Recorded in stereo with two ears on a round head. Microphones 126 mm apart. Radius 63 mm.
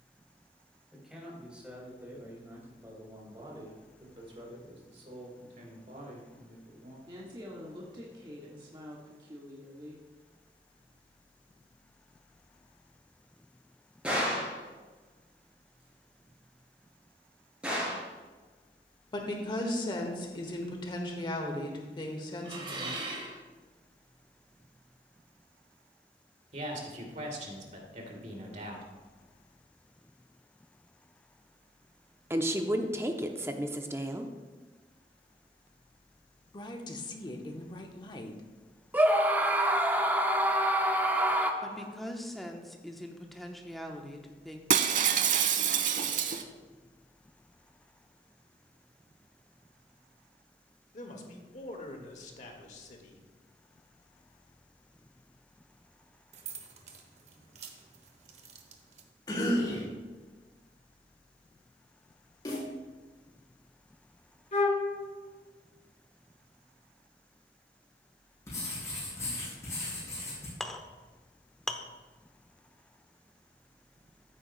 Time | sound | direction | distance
0.9 | a man speaking | centre (ahead or behind) | 3.5 m
7.1 | a woman speaking | 30° right (ahead or behind) | 1.3 m
14.0 | a gunshot | 10° right (ahead or behind) | 4 m
19.1 | a woman speaking | 35° left (ahead or behind) | 1.6 m
22.4 | dishes clattering | 35° right (ahead or behind) | 1.5 m
26.5 | a man speaking | 50° right (ahead or behind) | 2 m
32.3 | a woman speaking | 20° right (ahead or behind) | 0.7 m
36.5 | a woman speaking | 30° left (ahead or behind) | 0.9 m
38.9 | a scream | 10° right (ahead or behind) | 0.8 m
41.6 | a woman speaking | centre (ahead or behind) | 0.9 m
44.7 | breaking glass | 60° right (ahead or behind) | 0.6 m
50.9 | a man speaking | 55° left (ahead or behind) | 1.5 m
56.3 | keys jangling | 45° right (ahead or behind) | 1.0 m
59.3 | a cough | 30° left (ahead or behind) | 2.5 m
62.5 | a snare drum | 30° left (ahead or behind) | 4.5 m
64.5 | a flute | 45° left (ahead or behind) | 2.5 m
68.5 | writing | 20° left (ahead or behind) | 4.5 m
70.6 | a clink | 5° left (ahead or behind) | 0.6 m